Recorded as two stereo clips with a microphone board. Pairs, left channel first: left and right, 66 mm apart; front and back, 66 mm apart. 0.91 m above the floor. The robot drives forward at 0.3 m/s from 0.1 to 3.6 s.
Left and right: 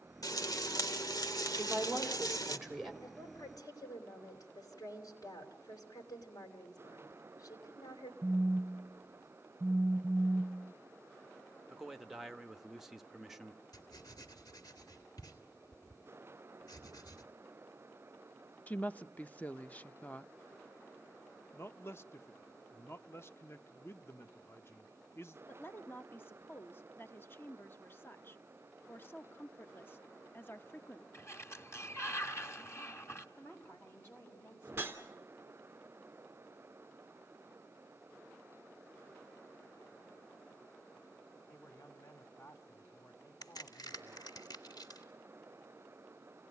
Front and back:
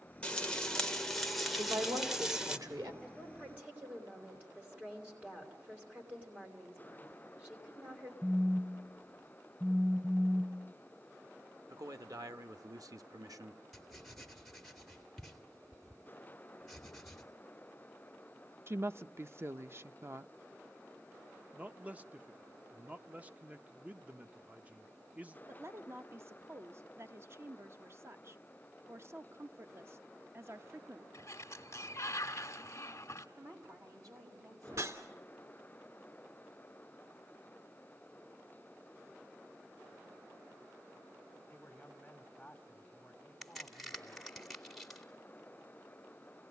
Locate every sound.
0.2 s frying: 75° left, 1.4 m; by 2.6 s 100° left, 1.4 m
1.6 s a woman speaking: 175° right, 3.5 m
3.0 s a woman speaking: 115° left, 4 m
8.2 s a phone buzzing: 70° right, 0.7 m
11.7 s a man speaking: 175° right, 1.0 m
13.7 s writing: 90° left, 2 m
18.7 s a woman speaking: 150° left, 0.6 m
21.5 s a man speaking: 120° left, 0.8 m
25.5 s a woman speaking: 140° left, 0.8 m
31.1 s a sliding door: 40° left, 1.2 m
33.4 s a woman speaking: 150° left, 5.5 m
34.7 s a whoosh: 150° right, 3 m
41.5 s a man speaking: 80° left, 2.0 m
43.4 s a crack: 90° left, 2 m